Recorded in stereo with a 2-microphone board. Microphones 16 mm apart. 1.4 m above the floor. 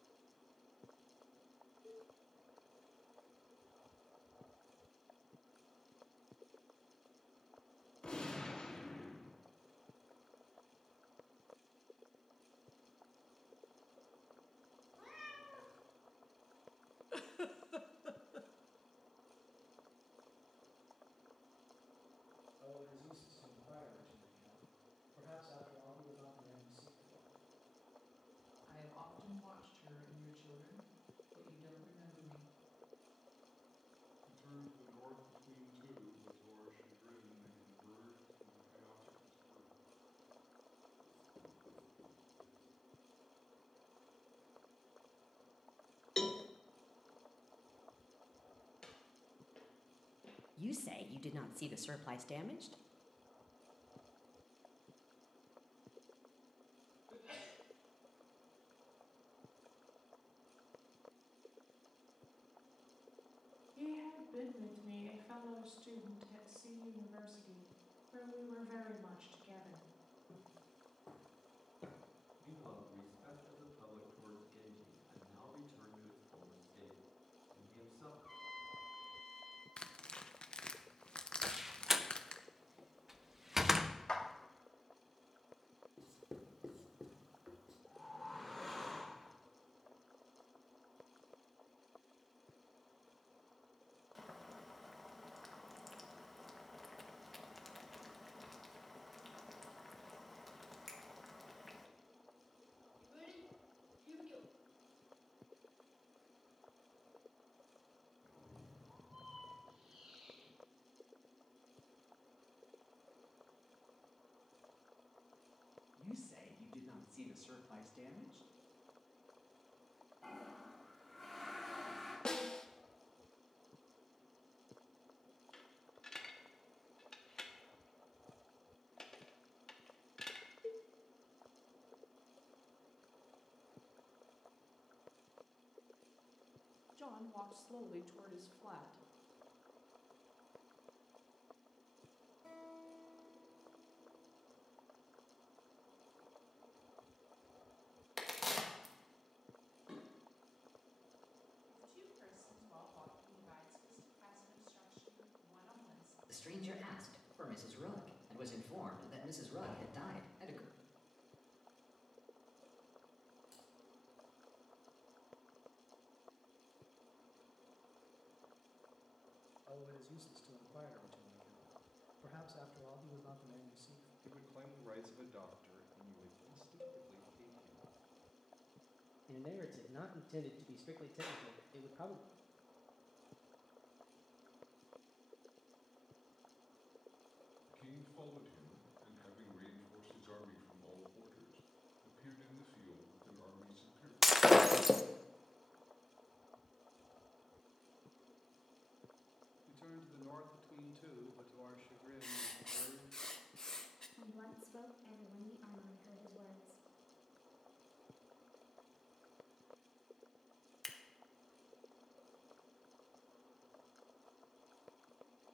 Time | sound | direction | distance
1.8 | a cowbell | 20° left (ahead or behind) | 3.5 m
8.0 | a gunshot | 85° left | 1.9 m
14.9 | a cat meowing | 25° right (ahead or behind) | 3 m
17.1 | a giggle | 25° left (ahead or behind) | 0.5 m
22.6 | a man speaking | 50° right (ahead or behind) | 3.5 m
28.6 | a woman speaking | centre (ahead or behind) | 4.5 m
34.3 | a man speaking | 55° right (ahead or behind) | 3.5 m
41.0 | writing | 25° left (ahead or behind) | 3.5 m
46.2 | a cowbell | 20° left (ahead or behind) | 0.5 m
48.8 | footsteps | 30° left (ahead or behind) | 1.7 m
50.6 | a woman speaking | 10° right (ahead or behind) | 0.7 m
57.1 | a sneeze | 85° right | 5 m
63.8 | a woman speaking | 50° right (ahead or behind) | 2.5 m
70.3 | footsteps | 35° left (ahead or behind) | 2.5 m
72.4 | a man speaking | 25° right (ahead or behind) | 5 m
78.2 | a trumpet | 5° left (ahead or behind) | 1.7 m
79.8 | tearing paper | 65° left (ahead or behind) | 0.5 m
81.4 | a door slam | 25° right (ahead or behind) | 0.6 m
84.1 | a clap | 50° left (ahead or behind) | 1.5 m
86.0 | writing | 35° right (ahead or behind) | 1.1 m
87.9 | a whoosh | 5° right (ahead or behind) | 5.5 m
94.2 | boiling | centre (ahead or behind) | 0.9 m
100.9 | a finger snap | 25° right (ahead or behind) | 1.6 m
103.0 | a child speaking | 75° right (ahead or behind) | 4 m
108.2 | a cat meowing | 75° right (ahead or behind) | 2.5 m
109.7 | a squeak | 70° right (ahead or behind) | 2.5 m
116.0 | a woman speaking | 25° right (ahead or behind) | 1.4 m
120.2 | a toilet flushing | 10° right (ahead or behind) | 4 m
122.2 | a snare drum | 35° left (ahead or behind) | 0.9 m
125.5 | a dropped coin | 25° left (ahead or behind) | 1.0 m
130.6 | a cowbell | 70° left (ahead or behind) | 1.5 m
137.0 | a woman speaking | 5° right (ahead or behind) | 1.0 m
142.4 | a guitar | 30° right (ahead or behind) | 4 m
148.2 | a crack | 5° right (ahead or behind) | 1.3 m
149.9 | dishes clattering | 55° right (ahead or behind) | 5 m
151.7 | a woman speaking | 40° right (ahead or behind) | 4 m
156.3 | a man speaking | 20° right (ahead or behind) | 2.5 m
159.6 | tapping | 40° right (ahead or behind) | 4.5 m
163.5 | typing on a keyboard | 30° right (ahead or behind) | 3.5 m
169.7 | a man speaking | 15° left (ahead or behind) | 0.8 m
174.2 | a man speaking | 80° right | 1.1 m
176.8 | a cowbell | 20° left (ahead or behind) | 1.4 m
179.3 | a man speaking | 5° left (ahead or behind) | 0.6 m
181.2 | a clap | 80° right | 4.5 m
187.7 | a man speaking | 40° left (ahead or behind) | 2.5 m
194.2 | breaking glass | 20° right (ahead or behind) | 0.5 m
199.7 | a man speaking | 80° left | 1.2 m
202.2 | writing | 35° left (ahead or behind) | 0.8 m
204.2 | a woman speaking | 5° left (ahead or behind) | 1.9 m
210.8 | scissors | 15° left (ahead or behind) | 0.8 m